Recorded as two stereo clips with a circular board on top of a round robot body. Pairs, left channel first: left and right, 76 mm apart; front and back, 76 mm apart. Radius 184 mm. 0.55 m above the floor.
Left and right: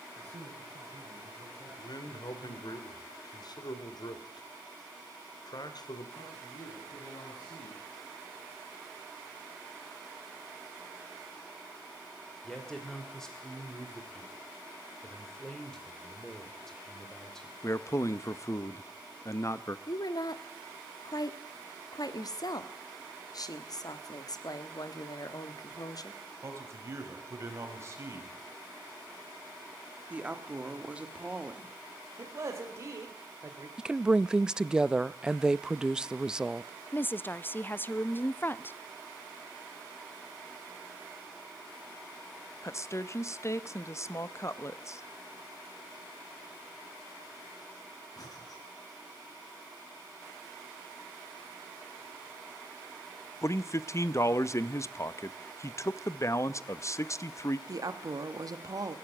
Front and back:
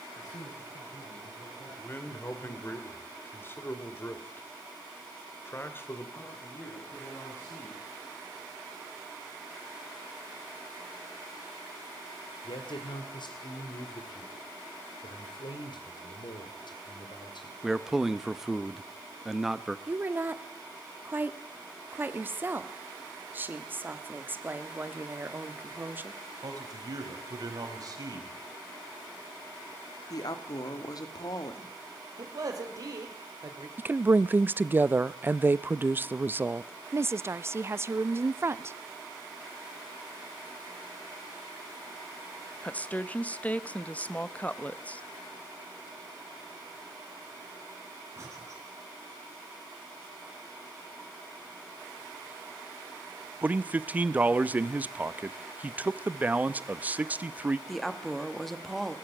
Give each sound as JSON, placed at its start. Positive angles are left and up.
{"t": 0.1, "sound": "a man speaking", "azimuth_deg": -30, "distance_m": 7.5}
{"t": 1.8, "sound": "a man speaking", "azimuth_deg": 60, "distance_m": 2.5}
{"t": 6.2, "sound": "a man speaking", "azimuth_deg": 50, "distance_m": 7.0}
{"t": 12.4, "sound": "a man speaking", "azimuth_deg": 5, "distance_m": 2.0}
{"t": 17.6, "sound": "a man speaking", "azimuth_deg": 95, "distance_m": 0.9}
{"t": 19.9, "sound": "a woman speaking", "azimuth_deg": 115, "distance_m": 1.6}
{"t": 26.4, "sound": "a man speaking", "azimuth_deg": -145, "distance_m": 4.0}
{"t": 30.1, "sound": "a woman speaking", "azimuth_deg": -20, "distance_m": 2.0}
{"t": 32.2, "sound": "a man speaking", "azimuth_deg": -140, "distance_m": 2.0}
{"t": 33.8, "sound": "a woman speaking", "azimuth_deg": -160, "distance_m": 0.6}
{"t": 36.9, "sound": "a woman speaking", "azimuth_deg": 140, "distance_m": 0.7}
{"t": 42.6, "sound": "a woman speaking", "azimuth_deg": 65, "distance_m": 0.9}
{"t": 48.2, "sound": "breathing", "azimuth_deg": 130, "distance_m": 4.5}
{"t": 53.4, "sound": "a man speaking", "azimuth_deg": 120, "distance_m": 0.8}
{"t": 57.7, "sound": "a woman speaking", "azimuth_deg": -85, "distance_m": 1.7}